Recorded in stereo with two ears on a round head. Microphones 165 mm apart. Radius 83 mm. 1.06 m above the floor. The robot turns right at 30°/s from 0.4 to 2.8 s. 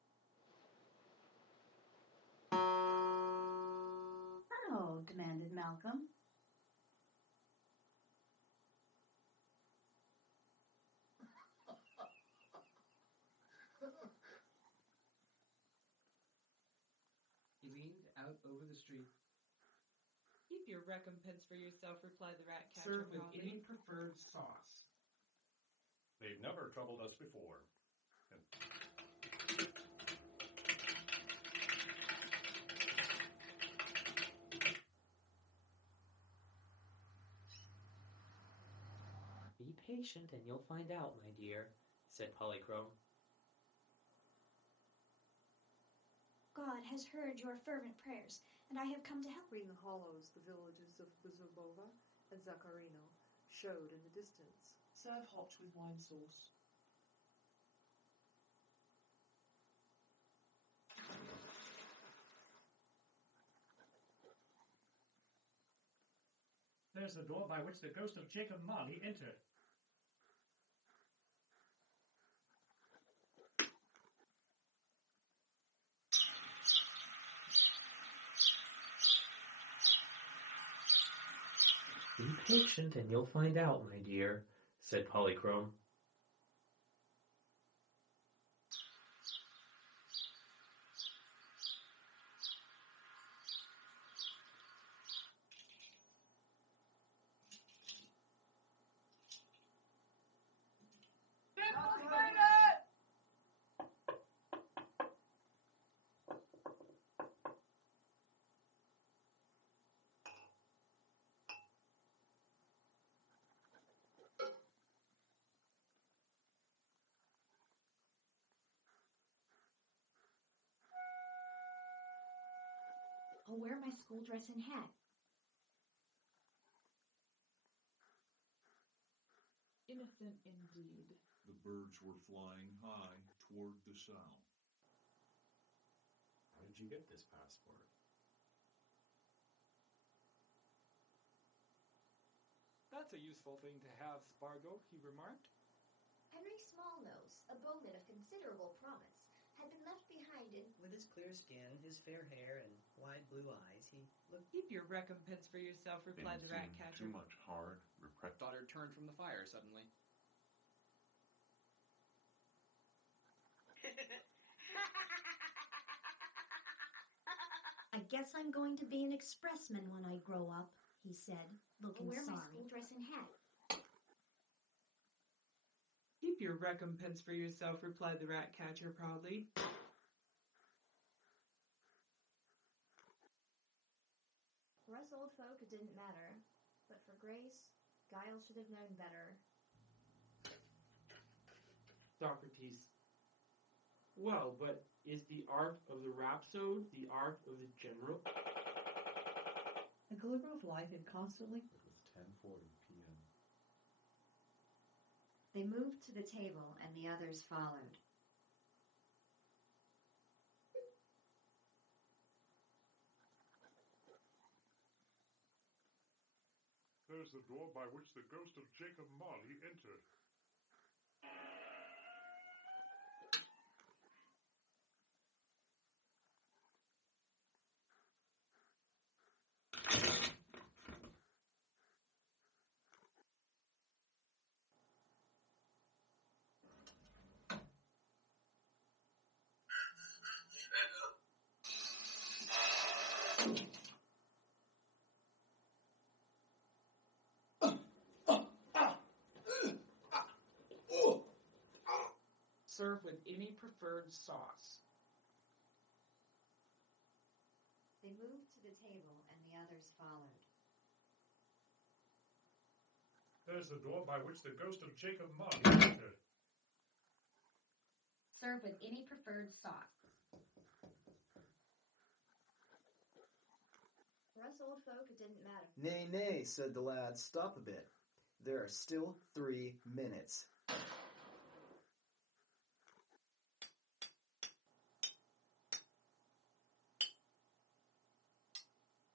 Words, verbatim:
"Oh," demanded Malcolm. He leaned out over the street. "Keep your recompense for yourself," replied the rat catcher. "Serve with any preferred sauce." "They've never troubled us before." And "Be patient and you'll find out, my dear," said Polychrome. "God has heard your fervent prayers, and I have come to help." Between the hollows, the villages of Bezubova and Zacharino showed in the distance. "Serve hot with wine sauce." "There's the door by which the ghost of Jacob Marley entered." "Be patient and you'll find out, my dear," said Polychrome. "I'll wear my school dress and hat." Innocent indeed. The birds were flying high toward the sound. "How did you get this passport?" "That's a useful thing to have, Spargo," he remarked. Henry Smallnose, a bowman of considerable promise, had been left behind in... With his clear skin, his fair hair, and wide blue eyes, he looked... "Keep your recompense for yourself," replied the rat catcher. Too much hard, repressed. Stoddard turned from the fire suddenly. "I guess I'm going to be an expressman when I grow up," he said, looking sorry. "I'll wear my school dress and hat." "Keep your recompense for yourself," replied the rat catcher proudly. For us old folk, it didn't matter, but for Grace, Giles should have known better. Socrates. "Well, but is the art of the rhapsode the art of the general?" The glimmer of light had constantly... It was ten forty p.m. They moved to the table, and the others followed. "There's the door by which the ghost of Jacob Marley entered." Serve with any preferred sauce. They moved to the table, and the others followed. "There's the door by which the ghost of Jacob Marley entered." Serve with any preferred sauce. For us old folk, it didn't matter. "Nay, nay," said the lad. "Stop a bit. There are still three minutes."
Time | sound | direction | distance
2.5 | a guitar | centre (ahead or behind) | 0.6 m
4.5 | a woman speaking | 10° right (ahead or behind) | 0.9 m
11.2 | laughter | centre (ahead or behind) | 1.0 m
17.6 | a man speaking | 30° right (ahead or behind) | 1.1 m
20.5 | a woman speaking | 30° right (ahead or behind) | 0.6 m
22.7 | a woman speaking | 45° right (ahead or behind) | 1.6 m
26.2 | a man speaking | 10° left (ahead or behind) | 0.7 m
28.5 | typing on a keyboard | 10° left (ahead or behind) | 1.0 m
34.9 | a bird | 50° right (ahead or behind) | 1.6 m
39.6 | a man speaking | 35° left (ahead or behind) | 0.5 m
46.5 | a woman speaking | centre (ahead or behind) | 1.1 m
49.5 | a woman speaking | 15° left (ahead or behind) | 0.6 m
55.0 | a woman speaking | 40° right (ahead or behind) | 1.4 m
60.9 | a splash | 35° left (ahead or behind) | 1.1 m
66.9 | a man speaking | 55° right (ahead or behind) | 1.5 m
73.6 | breaking glass | 15° left (ahead or behind) | 1.3 m
76.1 | a bird | 45° right (ahead or behind) | 1.1 m
82.2 | a man speaking | 45° right (ahead or behind) | 0.6 m
88.7 | a bird | 75° right (ahead or behind) | 0.5 m
95.5 | keys jangling | 50° right (ahead or behind) | 1.5 m
101.6 | a shout | 45° right (ahead or behind) | 0.8 m
103.8 | knocking | 15° right (ahead or behind) | 1.1 m
110.2 | a clink | 70° right (ahead or behind) | 0.9 m
114.4 | a cowbell | 60° right (ahead or behind) | 1.0 m
120.9 | a flute | 45° right (ahead or behind) | 1.0 m
123.5 | a woman speaking | 30° right (ahead or behind) | 1.2 m
129.9 | a woman speaking | 35° left (ahead or behind) | 0.7 m
131.4 | a man speaking | 40° right (ahead or behind) | 0.6 m
136.5 | a man speaking | 45° right (ahead or behind) | 1.3 m
142.9 | a man speaking | centre (ahead or behind) | 0.6 m
146.3 | a woman speaking | 50° right (ahead or behind) | 1.5 m
150.8 | a man speaking | 40° left (ahead or behind) | 0.7 m
154.5 | a woman speaking | 55° right (ahead or behind) | 0.5 m
156.2 | a man speaking | 10° right (ahead or behind) | 0.6 m
158.4 | a man speaking | 50° right (ahead or behind) | 0.5 m
163.8 | laughter | 10° left (ahead or behind) | 0.9 m
167.9 | a woman speaking | 75° left (ahead or behind) | 0.6 m
171.9 | a woman speaking | 50° left (ahead or behind) | 0.6 m
173.7 | a clap | 55° right (ahead or behind) | 1.3 m
176.2 | a woman speaking | 60° right (ahead or behind) | 0.8 m
179.6 | an explosion | 70° left (ahead or behind) | 0.5 m
184.9 | a woman speaking | 15° right (ahead or behind) | 0.6 m
189.7 | footsteps | 40° right (ahead or behind) | 1.3 m
192.2 | a man speaking | 40° right (ahead or behind) | 0.8 m
198.2 | a gunshot | 25° left (ahead or behind) | 1.0 m
200.1 | a woman speaking | 40° right (ahead or behind) | 0.9 m
201.7 | a man speaking | 30° left (ahead or behind) | 0.7 m
205.5 | a woman speaking | 65° right (ahead or behind) | 0.8 m
210.7 | a cowbell | 55° right (ahead or behind) | 1.5 m
217.1 | a man speaking | 10° right (ahead or behind) | 0.7 m
221.2 | a squeak | 45° right (ahead or behind) | 1.0 m
223.3 | a thud | 25° right (ahead or behind) | 1.2 m
229.7 | tearing paper | 10° left (ahead or behind) | 0.9 m
236.6 | a sliding door | 60° right (ahead or behind) | 1.0 m
239.7 | breathing | 65° right (ahead or behind) | 1.3 m
241.6 | a pop | 45° right (ahead or behind) | 1.0 m
247.6 | a shout | 35° left (ahead or behind) | 0.7 m
252.7 | a woman speaking | 25° right (ahead or behind) | 0.9 m
258.0 | a woman speaking | 45° right (ahead or behind) | 1.5 m
263.5 | a man speaking | 45° right (ahead or behind) | 1.5 m
265.5 | a door slam | 55° left (ahead or behind) | 0.6 m
268.3 | a woman speaking | 10° left (ahead or behind) | 1.1 m
270.0 | writing | 20° right (ahead or behind) | 1.1 m
274.4 | a woman speaking | 45° left (ahead or behind) | 0.7 m
275.8 | a man speaking | 15° left (ahead or behind) | 0.6 m
280.7 | a gunshot | 25° right (ahead or behind) | 0.5 m
283.6 | hammering | 30° right (ahead or behind) | 0.8 m